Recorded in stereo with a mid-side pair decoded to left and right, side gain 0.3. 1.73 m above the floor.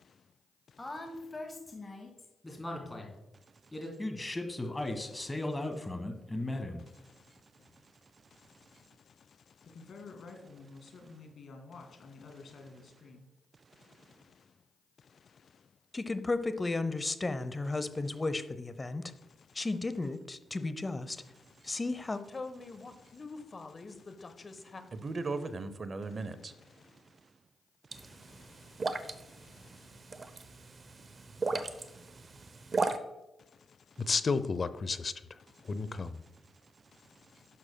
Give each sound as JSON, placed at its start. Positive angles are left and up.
{"t": 0.8, "sound": "a woman speaking", "azimuth_deg": 10, "distance_m": 1.5}
{"t": 2.4, "sound": "a man speaking", "azimuth_deg": 5, "distance_m": 3.0}
{"t": 4.0, "sound": "a man speaking", "azimuth_deg": 10, "distance_m": 1.5}
{"t": 9.7, "sound": "a woman speaking", "azimuth_deg": 65, "distance_m": 2.0}
{"t": 15.9, "sound": "a woman speaking", "azimuth_deg": 20, "distance_m": 0.7}
{"t": 22.3, "sound": "a woman speaking", "azimuth_deg": 30, "distance_m": 1.1}
{"t": 24.9, "sound": "a man speaking", "azimuth_deg": -55, "distance_m": 0.7}
{"t": 27.9, "sound": "a pop", "azimuth_deg": -55, "distance_m": 0.6}
{"t": 34.0, "sound": "a man speaking", "azimuth_deg": 40, "distance_m": 0.6}